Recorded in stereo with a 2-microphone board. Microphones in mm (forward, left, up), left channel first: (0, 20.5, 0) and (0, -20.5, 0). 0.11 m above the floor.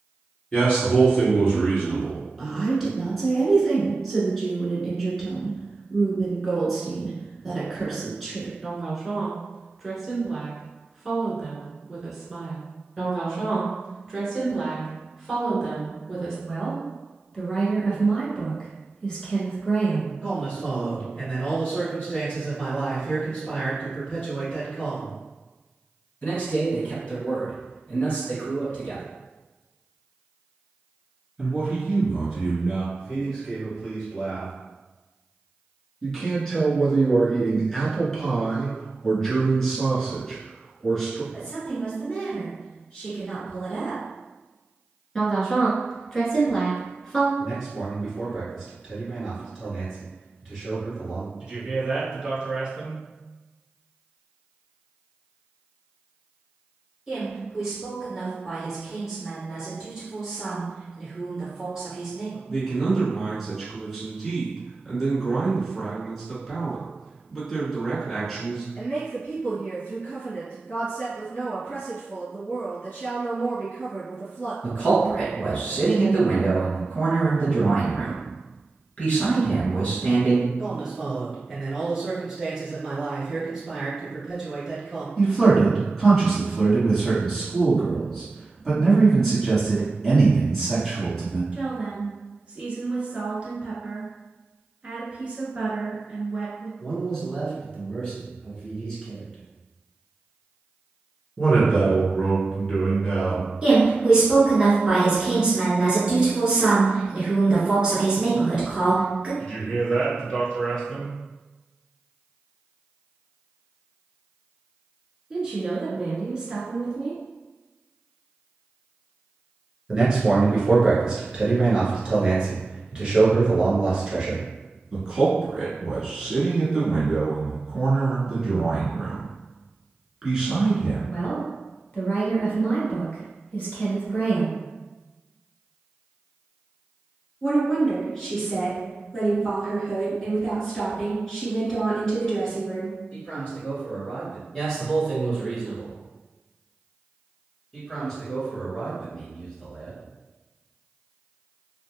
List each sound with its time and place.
0.5 s a man speaking: 30° left (ahead or behind), 1.9 m
2.4 s a woman speaking: centre (ahead or behind), 1.1 m
8.6 s a woman speaking: 5° right (ahead or behind), 1.1 m
13.0 s a woman speaking: 5° left (ahead or behind), 1.7 m
16.5 s a woman speaking: 20° left (ahead or behind), 1.1 m
20.2 s a man speaking: 30° left (ahead or behind), 1.8 m
26.2 s a man speaking: 30° left (ahead or behind), 1.9 m
31.4 s a man speaking: 10° right (ahead or behind), 2.0 m
33.0 s a man speaking: 10° left (ahead or behind), 1.9 m
36.0 s a man speaking: 10° left (ahead or behind), 1.2 m
41.3 s a woman speaking: 20° left (ahead or behind), 1.3 m
45.1 s a woman speaking: 15° left (ahead or behind), 1.2 m
47.4 s a man speaking: 10° left (ahead or behind), 1.7 m
51.4 s a man speaking: 20° right (ahead or behind), 1.5 m
57.1 s a woman speaking: centre (ahead or behind), 1.5 m
62.5 s a man speaking: centre (ahead or behind), 1.1 m
68.8 s a woman speaking: 35° left (ahead or behind), 2.0 m
74.6 s a man speaking: 30° left (ahead or behind), 1.7 m
80.6 s a man speaking: 5° right (ahead or behind), 1.5 m
85.2 s a man speaking: 5° left (ahead or behind), 1.4 m
91.5 s a woman speaking: 30° right (ahead or behind), 1.2 m
96.8 s a man speaking: 20° left (ahead or behind), 1.1 m
101.4 s a man speaking: 25° left (ahead or behind), 1.1 m
103.6 s a woman speaking: 25° right (ahead or behind), 1.3 m
109.4 s a man speaking: 25° left (ahead or behind), 1.2 m
115.3 s a woman speaking: 20° right (ahead or behind), 1.1 m
119.9 s a man speaking: 20° right (ahead or behind), 1.3 m
124.9 s a man speaking: 15° right (ahead or behind), 1.2 m
131.1 s a woman speaking: 40° left (ahead or behind), 1.6 m
137.4 s a woman speaking: 10° left (ahead or behind), 1.6 m
143.1 s a man speaking: 40° left (ahead or behind), 1.9 m
144.5 s a man speaking: 15° left (ahead or behind), 1.2 m
147.7 s a man speaking: 5° left (ahead or behind), 1.4 m